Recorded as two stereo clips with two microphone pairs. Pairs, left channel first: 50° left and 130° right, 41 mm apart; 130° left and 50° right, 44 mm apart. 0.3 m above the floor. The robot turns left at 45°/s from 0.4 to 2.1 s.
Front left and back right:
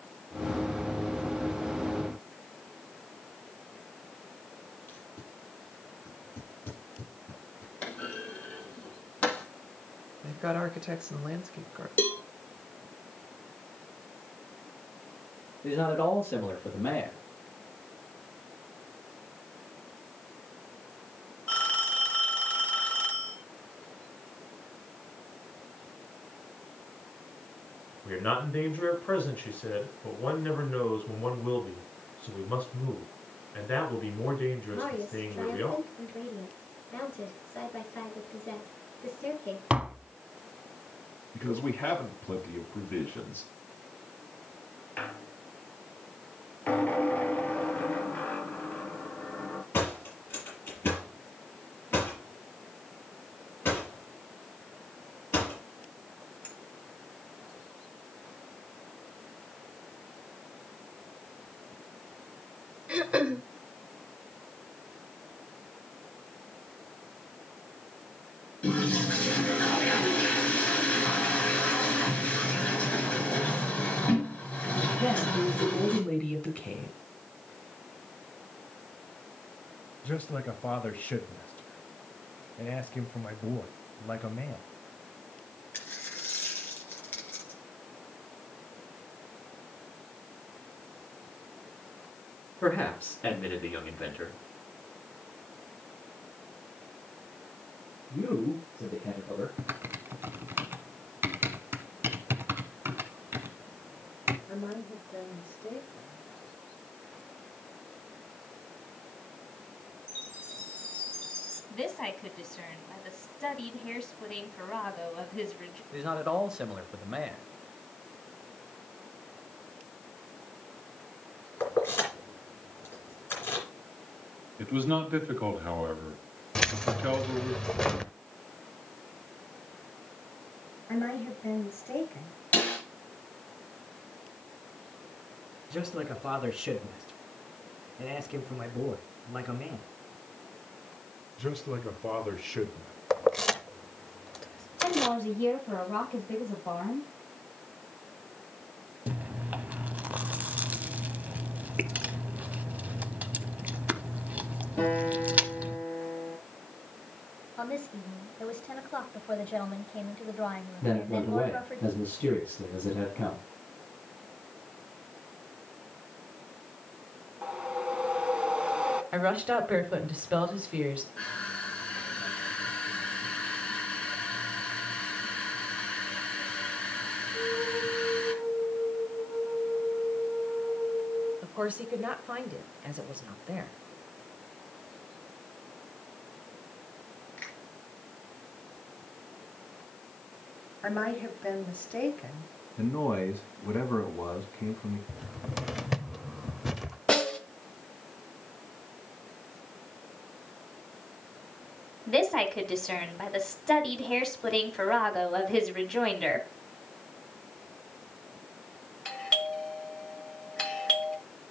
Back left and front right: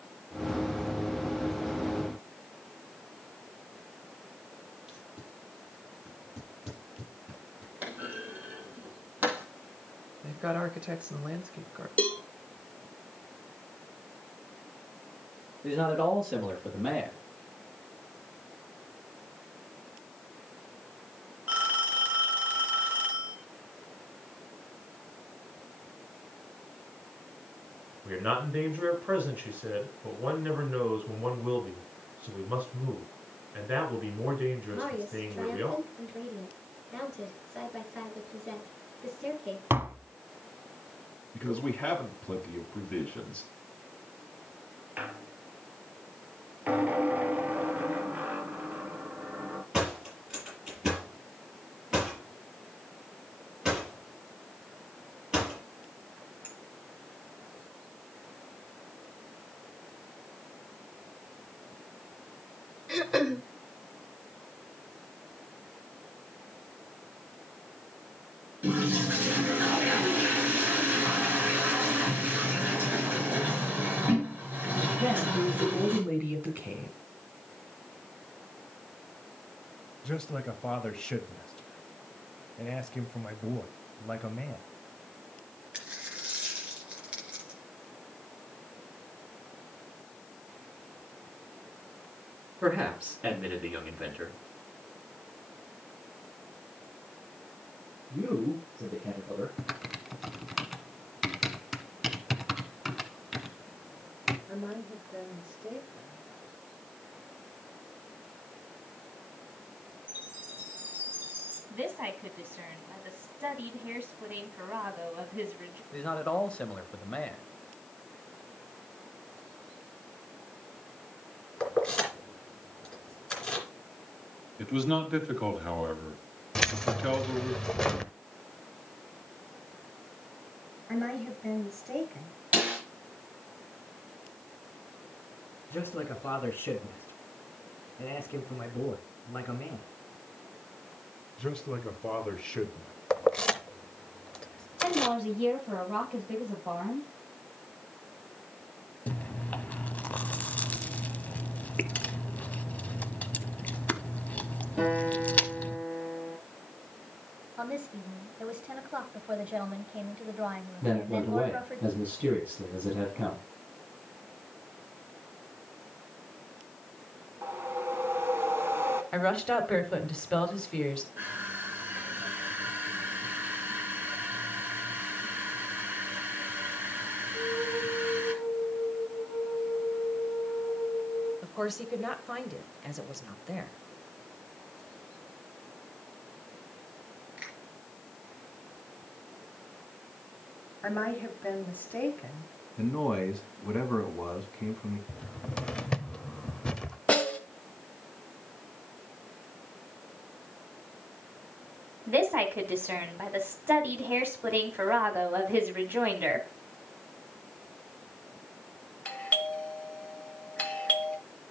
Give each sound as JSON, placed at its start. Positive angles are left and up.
{"t": 4.9, "sound": "tape being pulled", "azimuth_deg": 25, "distance_m": 6.5}
{"t": 7.8, "sound": "a clunk", "azimuth_deg": 0, "distance_m": 2.0}
{"t": 10.2, "sound": "a woman speaking", "azimuth_deg": -85, "distance_m": 1.4}
{"t": 12.0, "sound": "a cowbell", "azimuth_deg": 75, "distance_m": 1.0}
{"t": 15.6, "sound": "a man speaking", "azimuth_deg": 25, "distance_m": 5.0}
{"t": 21.5, "sound": "a phone ringing", "azimuth_deg": 0, "distance_m": 1.6}
{"t": 28.1, "sound": "a man speaking", "azimuth_deg": 0, "distance_m": 4.0}
{"t": 34.7, "sound": "a woman speaking", "azimuth_deg": 30, "distance_m": 5.5}
{"t": 39.7, "sound": "tapping", "azimuth_deg": -70, "distance_m": 0.6}
{"t": 41.3, "sound": "a man speaking", "azimuth_deg": 60, "distance_m": 2.5}
{"t": 45.0, "sound": "a squeak", "azimuth_deg": 5, "distance_m": 1.2}
{"t": 49.7, "sound": "a door slam", "azimuth_deg": 25, "distance_m": 6.0}
{"t": 56.4, "sound": "a clink", "azimuth_deg": 0, "distance_m": 3.0}
{"t": 62.9, "sound": "throat clearing", "azimuth_deg": -135, "distance_m": 0.8}
{"t": 68.6, "sound": "a toilet flushing", "azimuth_deg": 0, "distance_m": 4.0}
{"t": 75.0, "sound": "a woman speaking", "azimuth_deg": -5, "distance_m": 3.5}
{"t": 80.0, "sound": "a man speaking", "azimuth_deg": 70, "distance_m": 1.5}
{"t": 85.7, "sound": "a dropped coin", "azimuth_deg": 15, "distance_m": 2.5}
{"t": 92.6, "sound": "a man speaking", "azimuth_deg": 15, "distance_m": 4.0}
{"t": 98.1, "sound": "a man speaking", "azimuth_deg": 5, "distance_m": 6.5}
{"t": 99.6, "sound": "typing on a keyboard", "azimuth_deg": -135, "distance_m": 0.7}
{"t": 104.5, "sound": "a woman speaking", "azimuth_deg": 20, "distance_m": 6.0}
{"t": 110.1, "sound": "a chime", "azimuth_deg": 0, "distance_m": 2.5}
{"t": 111.7, "sound": "a woman speaking", "azimuth_deg": -20, "distance_m": 2.5}
{"t": 115.9, "sound": "a man speaking", "azimuth_deg": 165, "distance_m": 1.2}
{"t": 121.6, "sound": "keys jangling", "azimuth_deg": 60, "distance_m": 3.0}
{"t": 124.6, "sound": "a man speaking", "azimuth_deg": -120, "distance_m": 1.9}
{"t": 126.5, "sound": "keys jangling", "azimuth_deg": 90, "distance_m": 0.8}
{"t": 130.9, "sound": "a woman speaking", "azimuth_deg": 45, "distance_m": 4.5}
{"t": 132.5, "sound": "a snare drum", "azimuth_deg": 5, "distance_m": 5.5}
{"t": 135.7, "sound": "a man speaking", "azimuth_deg": 150, "distance_m": 2.5}
{"t": 141.4, "sound": "a man speaking", "azimuth_deg": 130, "distance_m": 1.5}
{"t": 143.1, "sound": "keys jangling", "azimuth_deg": 110, "distance_m": 0.6}
{"t": 144.8, "sound": "a woman speaking", "azimuth_deg": 10, "distance_m": 6.5}
{"t": 149.1, "sound": "chewing", "azimuth_deg": 180, "distance_m": 0.5}
{"t": 154.8, "sound": "a guitar", "azimuth_deg": 25, "distance_m": 6.5}
{"t": 157.6, "sound": "a woman speaking", "azimuth_deg": 5, "distance_m": 1.5}
{"t": 160.8, "sound": "a man speaking", "azimuth_deg": 5, "distance_m": 6.0}
{"t": 167.4, "sound": "a whoosh", "azimuth_deg": -70, "distance_m": 0.7}
{"t": 169.1, "sound": "a woman speaking", "azimuth_deg": -170, "distance_m": 1.8}
{"t": 171.2, "sound": "crushing", "azimuth_deg": -10, "distance_m": 3.5}
{"t": 177.3, "sound": "a flute", "azimuth_deg": 35, "distance_m": 4.5}
{"t": 181.4, "sound": "a woman speaking", "azimuth_deg": -140, "distance_m": 1.1}
{"t": 187.4, "sound": "a finger snap", "azimuth_deg": 10, "distance_m": 5.5}
{"t": 190.8, "sound": "a woman speaking", "azimuth_deg": 95, "distance_m": 2.5}
{"t": 192.8, "sound": "a man speaking", "azimuth_deg": 60, "distance_m": 2.5}
{"t": 195.1, "sound": "a cupboard door", "azimuth_deg": 155, "distance_m": 0.6}
{"t": 197.1, "sound": "a snare drum", "azimuth_deg": 100, "distance_m": 1.3}
{"t": 202.1, "sound": "a woman speaking", "azimuth_deg": -30, "distance_m": 2.0}
{"t": 209.1, "sound": "a doorbell", "azimuth_deg": 105, "distance_m": 1.5}